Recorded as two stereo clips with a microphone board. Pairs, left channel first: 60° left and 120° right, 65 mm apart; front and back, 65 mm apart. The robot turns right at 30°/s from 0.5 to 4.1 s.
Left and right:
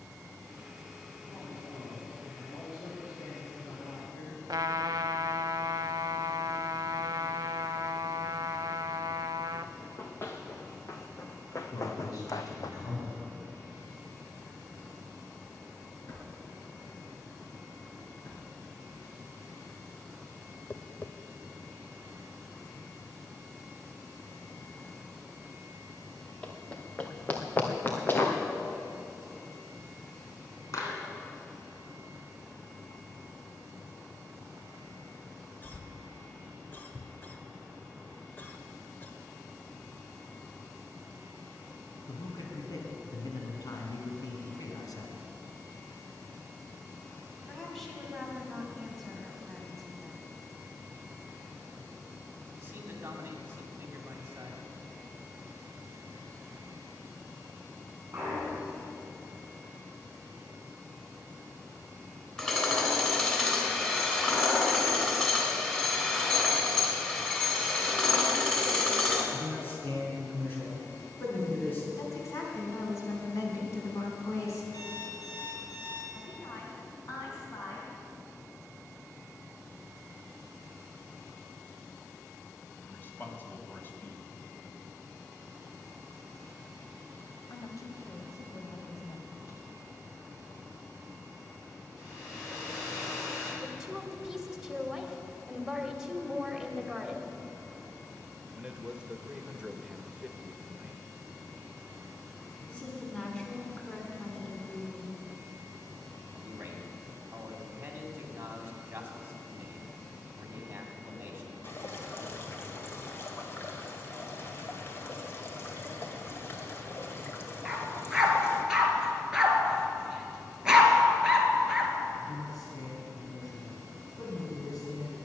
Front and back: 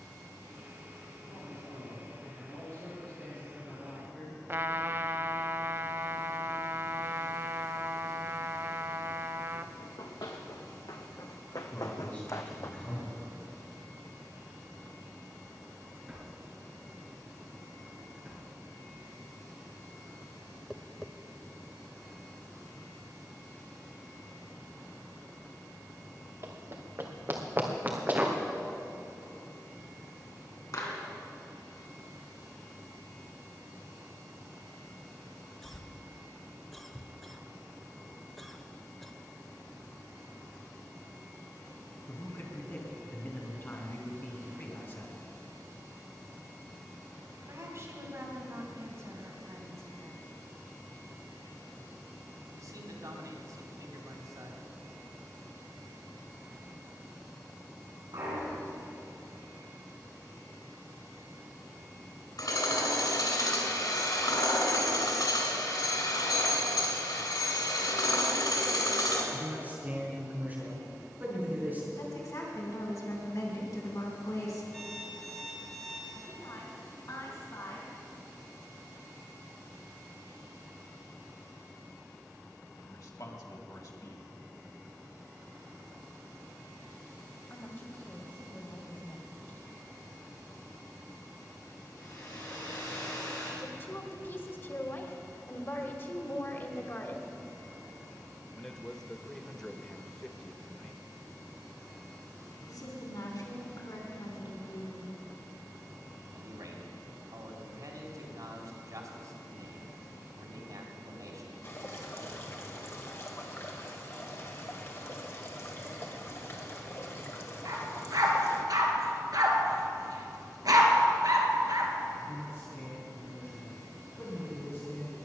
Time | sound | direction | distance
1.3 | a man speaking | 20° left | 5.5 m
4.5 | a trumpet | 125° right | 0.5 m
9.8 | running footsteps | 10° left | 2.5 m
11.7 | a man speaking | 65° left | 4.5 m
16.1 | a drawer | 105° left | 3.5 m
20.7 | tapping | 100° left | 0.7 m
26.4 | running footsteps | 135° left | 1.8 m
30.7 | a clap | 30° left | 3 m
35.6 | a cough | 85° left | 1.2 m
42.1 | a man speaking | 55° left | 3 m
47.5 | a woman speaking | 145° left | 3 m
52.5 | a man speaking | 170° right | 2.5 m
58.1 | a clunk | 175° right | 6 m
62.4 | hammering | 15° right | 3 m
69.3 | a man speaking | 115° left | 5 m
72.0 | a woman speaking | 25° left | 3.5 m
74.7 | an alarm clock | 85° left | 3.5 m
76.1 | a woman speaking | 25° left | 4 m
82.8 | a man speaking | 5° left | 2 m
87.5 | a woman speaking | 50° left | 1.7 m
92.0 | a hair dryer | 20° left | 6.5 m
93.6 | a woman speaking | 40° right | 1.6 m
98.5 | a man speaking | 70° right | 0.9 m
102.7 | a woman speaking | 10° right | 3 m
106.3 | a man speaking | 175° right | 2.5 m
111.6 | dripping | 30° left | 1.7 m
117.7 | a dog barking | 160° left | 2 m
122.2 | a man speaking | 50° left | 3 m